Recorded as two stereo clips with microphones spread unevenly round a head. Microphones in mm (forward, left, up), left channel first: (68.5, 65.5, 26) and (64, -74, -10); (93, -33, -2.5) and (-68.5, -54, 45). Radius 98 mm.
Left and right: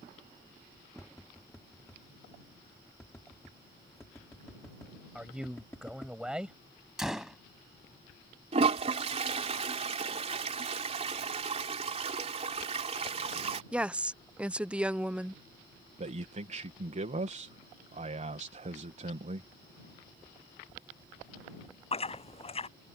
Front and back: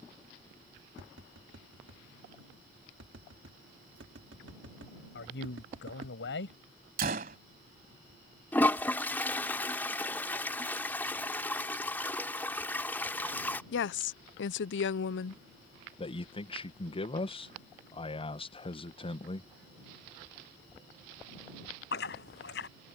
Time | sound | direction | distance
1.0 | tapping | 165° left | ?
5.2 | a man speaking | 5° right | ?
7.0 | a gunshot | 170° left | ?
8.5 | a toilet flushing | 100° right | ?
13.7 | a woman speaking | straight ahead | ?
16.0 | a man speaking | 50° right | ?
21.9 | chewing | 45° left | ?